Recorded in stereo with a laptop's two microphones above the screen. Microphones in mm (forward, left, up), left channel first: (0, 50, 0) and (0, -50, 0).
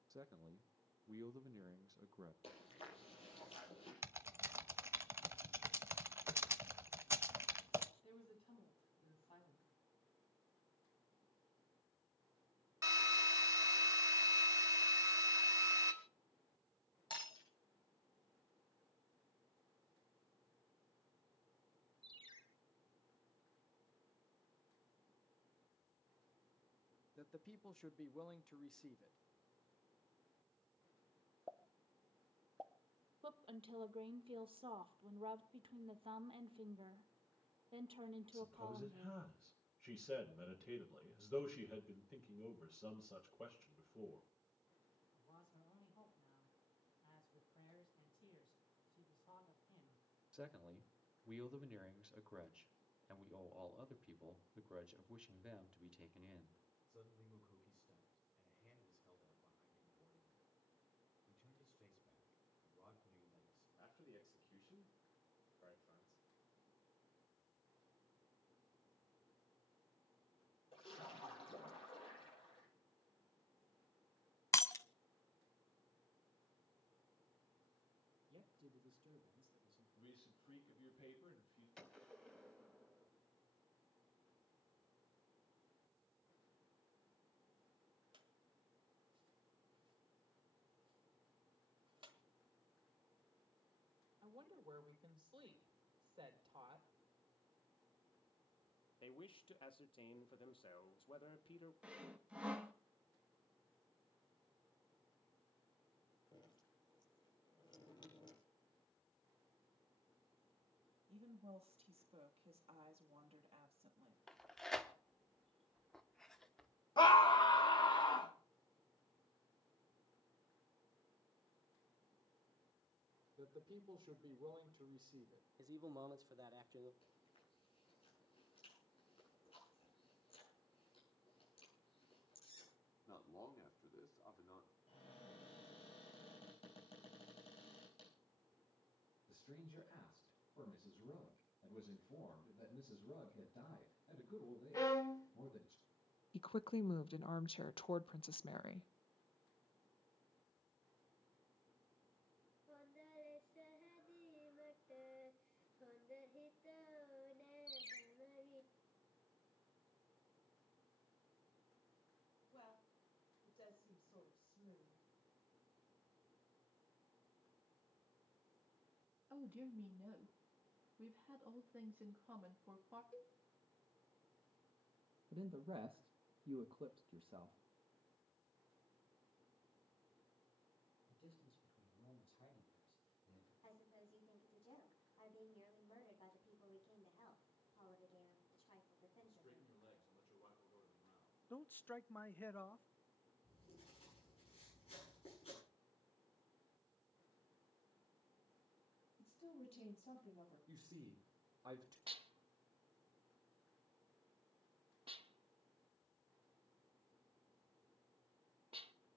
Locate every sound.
0.1 s a man speaking: 35° right (ahead or behind), 0.6 m
2.4 s chewing: 85° left, 7 m
4.0 s typing on a keyboard: 25° right (ahead or behind), 0.7 m
8.0 s a woman speaking: 80° left, 7.5 m
12.8 s a drill: 30° right (ahead or behind), 3 m
17.1 s breaking glass: 55° left (ahead or behind), 6 m
22.0 s a ringtone: 55° right (ahead or behind), 2.5 m
27.2 s a man speaking: 5° left (ahead or behind), 0.6 m
31.5 s a pop: 5° right (ahead or behind), 0.7 m
33.2 s a woman speaking: 65° right (ahead or behind), 1.4 m
38.3 s a man speaking: 5° left (ahead or behind), 4 m
45.1 s a man speaking: 55° left (ahead or behind), 7 m
50.3 s a man speaking: 10° right (ahead or behind), 2.5 m
56.9 s a man speaking: centre (ahead or behind), 5 m
63.8 s a man speaking: 40° left (ahead or behind), 4.5 m
70.7 s a splash: 65° left (ahead or behind), 9 m
74.5 s breaking glass: 30° left (ahead or behind), 0.6 m
78.3 s a man speaking: 60° right (ahead or behind), 2.5 m
80.0 s a man speaking: 70° left (ahead or behind), 6 m
81.8 s a gunshot: 5° left (ahead or behind), 4.5 m
88.1 s a squeak: 55° right (ahead or behind), 1.7 m
94.2 s a woman speaking: 55° right (ahead or behind), 3.5 m
99.0 s a man speaking: 60° left (ahead or behind), 1.0 m
101.8 s sawing: 10° right (ahead or behind), 1.0 m
106.3 s dripping: 50° left (ahead or behind), 5 m
111.1 s a woman speaking: 85° right, 1.5 m
114.3 s tearing paper: 5° left (ahead or behind), 0.9 m
117.0 s a scream: 50° left (ahead or behind), 1.5 m
123.4 s a man speaking: 50° right (ahead or behind), 2.5 m
125.6 s a man speaking: 40° right (ahead or behind), 0.8 m
127.0 s chewing: 70° left (ahead or behind), 8 m
133.1 s a man speaking: 35° left (ahead or behind), 2 m
134.9 s a cupboard door: 75° left (ahead or behind), 5 m
139.3 s a man speaking: 75° left (ahead or behind), 6 m
144.7 s a violin: 35° left (ahead or behind), 0.9 m
146.3 s a woman speaking: 65° left (ahead or behind), 0.5 m
152.7 s singing: 5° left (ahead or behind), 5.5 m
157.7 s a ringtone: 40° left (ahead or behind), 0.9 m
162.5 s a woman speaking: 60° left (ahead or behind), 4.5 m
169.3 s a woman speaking: 20° right (ahead or behind), 1.4 m
173.1 s a cowbell: 15° left (ahead or behind), 1.4 m
175.3 s a man speaking: 60° right (ahead or behind), 0.9 m
181.1 s a man speaking: 70° left (ahead or behind), 5.5 m
183.6 s a woman speaking: 70° left (ahead or behind), 8 m
189.2 s a man speaking: 80° left, 3 m
191.5 s a man speaking: 20° left (ahead or behind), 0.5 m
193.4 s writing: 85° left, 9.5 m
199.2 s a woman speaking: 80° left, 7 m
200.7 s a man speaking: 40° right (ahead or behind), 2 m
202.1 s dishes clattering: 70° right (ahead or behind), 0.7 m